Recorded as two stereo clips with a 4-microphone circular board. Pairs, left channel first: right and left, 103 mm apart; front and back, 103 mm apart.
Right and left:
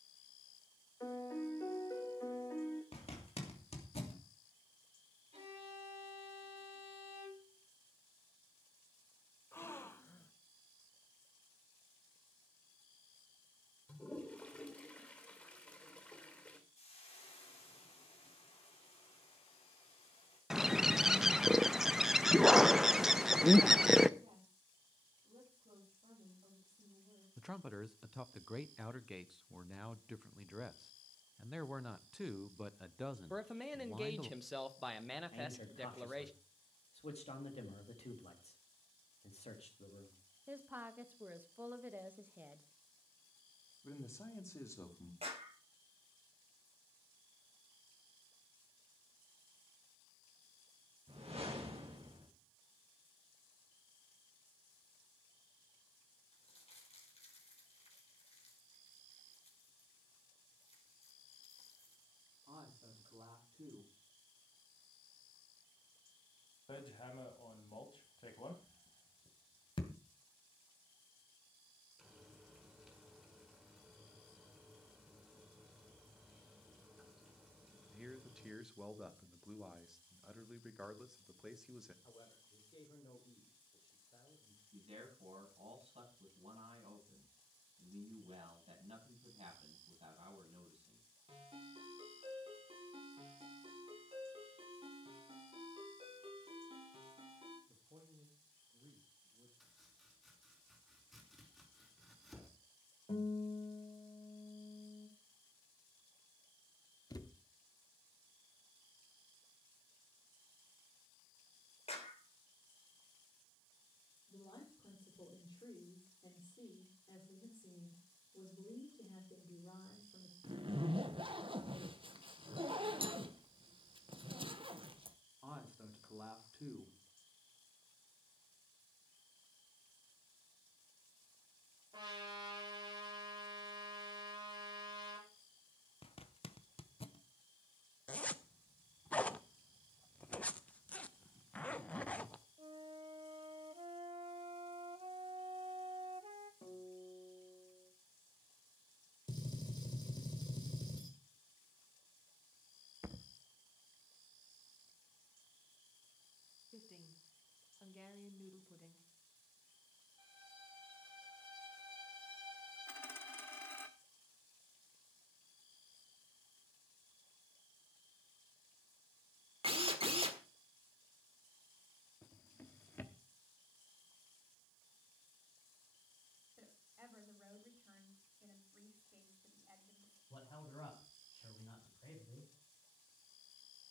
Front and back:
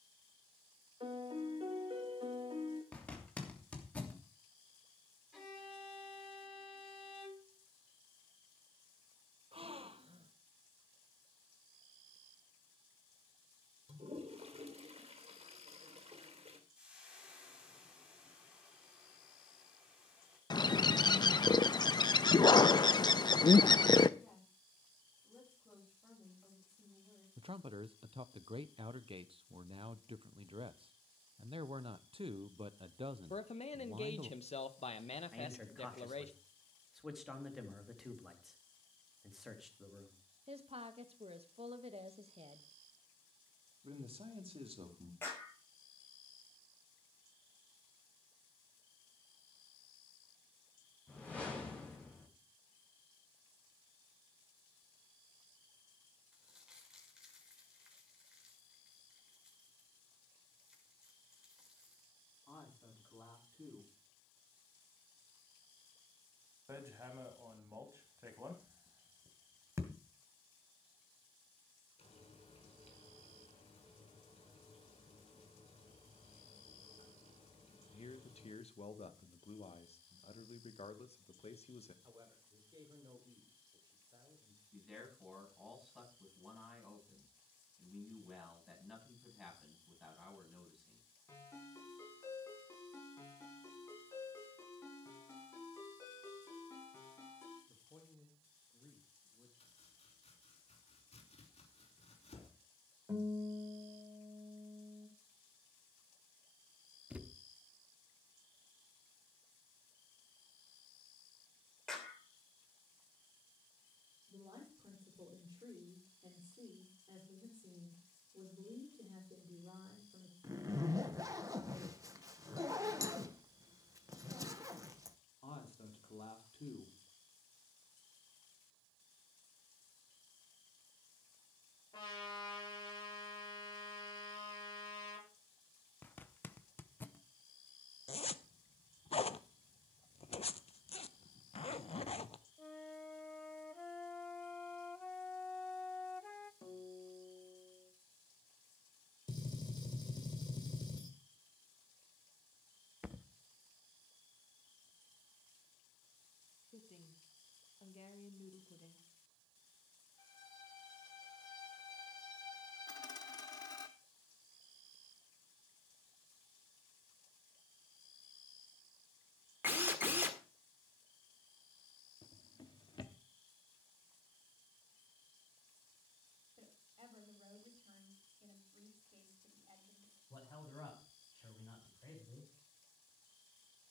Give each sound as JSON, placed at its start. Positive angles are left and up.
{"t": 1.0, "sound": "a piano", "azimuth_deg": -150, "distance_m": 2.5}
{"t": 2.9, "sound": "a zipper", "azimuth_deg": -75, "distance_m": 3.0}
{"t": 5.3, "sound": "a violin", "azimuth_deg": 90, "distance_m": 9.0}
{"t": 9.5, "sound": "a gasp", "azimuth_deg": -155, "distance_m": 0.9}
{"t": 13.9, "sound": "a toilet flushing", "azimuth_deg": -165, "distance_m": 3.5}
{"t": 16.8, "sound": "frying", "azimuth_deg": -100, "distance_m": 4.5}
{"t": 20.5, "sound": "a bird", "azimuth_deg": 5, "distance_m": 0.6}
{"t": 24.2, "sound": "a woman speaking", "azimuth_deg": 90, "distance_m": 7.5}
{"t": 27.4, "sound": "a man speaking", "azimuth_deg": 175, "distance_m": 0.6}
{"t": 33.3, "sound": "a man speaking", "azimuth_deg": 0, "distance_m": 1.1}
{"t": 35.3, "sound": "a man speaking", "azimuth_deg": -90, "distance_m": 2.5}
{"t": 40.5, "sound": "a woman speaking", "azimuth_deg": 165, "distance_m": 1.2}
{"t": 43.8, "sound": "a man speaking", "azimuth_deg": -155, "distance_m": 2.5}
{"t": 45.2, "sound": "a clap", "azimuth_deg": 70, "distance_m": 7.0}
{"t": 51.1, "sound": "a whoosh", "azimuth_deg": 80, "distance_m": 8.5}
{"t": 56.3, "sound": "crumpling", "azimuth_deg": -95, "distance_m": 5.0}
{"t": 62.5, "sound": "a man speaking", "azimuth_deg": 70, "distance_m": 9.5}
{"t": 66.7, "sound": "hammering", "azimuth_deg": -120, "distance_m": 2.5}
{"t": 72.0, "sound": "frying", "azimuth_deg": 5, "distance_m": 4.5}
{"t": 77.9, "sound": "a man speaking", "azimuth_deg": 5, "distance_m": 1.5}
{"t": 82.0, "sound": "a man speaking", "azimuth_deg": -130, "distance_m": 3.5}
{"t": 84.7, "sound": "a man speaking", "azimuth_deg": 90, "distance_m": 10.0}
{"t": 91.3, "sound": "a ringtone", "azimuth_deg": 65, "distance_m": 6.0}
{"t": 97.7, "sound": "a man speaking", "azimuth_deg": 65, "distance_m": 2.5}
{"t": 99.6, "sound": "chopping", "azimuth_deg": 0, "distance_m": 4.5}
{"t": 103.1, "sound": "a guitar", "azimuth_deg": -115, "distance_m": 3.5}
{"t": 107.1, "sound": "a thud", "azimuth_deg": -105, "distance_m": 1.0}
{"t": 111.9, "sound": "a clap", "azimuth_deg": -85, "distance_m": 3.5}
{"t": 114.3, "sound": "a woman speaking", "azimuth_deg": -130, "distance_m": 5.5}
{"t": 120.4, "sound": "a zipper", "azimuth_deg": 125, "distance_m": 0.9}
{"t": 125.4, "sound": "a man speaking", "azimuth_deg": 15, "distance_m": 2.5}
{"t": 131.9, "sound": "a trumpet", "azimuth_deg": 45, "distance_m": 8.0}
{"t": 136.0, "sound": "a zipper", "azimuth_deg": -70, "distance_m": 0.8}
{"t": 138.1, "sound": "a zipper", "azimuth_deg": -15, "distance_m": 0.7}
{"t": 142.6, "sound": "a flute", "azimuth_deg": 80, "distance_m": 0.8}
{"t": 146.6, "sound": "a guitar", "azimuth_deg": -50, "distance_m": 3.0}
{"t": 149.3, "sound": "a gunshot", "azimuth_deg": -45, "distance_m": 2.5}
{"t": 153.0, "sound": "a thud", "azimuth_deg": 115, "distance_m": 0.7}
{"t": 156.7, "sound": "a woman speaking", "azimuth_deg": -5, "distance_m": 1.9}
{"t": 160.2, "sound": "a violin", "azimuth_deg": 45, "distance_m": 9.0}
{"t": 162.9, "sound": "a dropped coin", "azimuth_deg": -30, "distance_m": 1.1}
{"t": 169.6, "sound": "a drill", "azimuth_deg": 110, "distance_m": 1.7}
{"t": 172.2, "sound": "a drawer", "azimuth_deg": -25, "distance_m": 1.1}
{"t": 176.6, "sound": "a woman speaking", "azimuth_deg": 160, "distance_m": 3.0}
{"t": 180.3, "sound": "a man speaking", "azimuth_deg": -50, "distance_m": 5.5}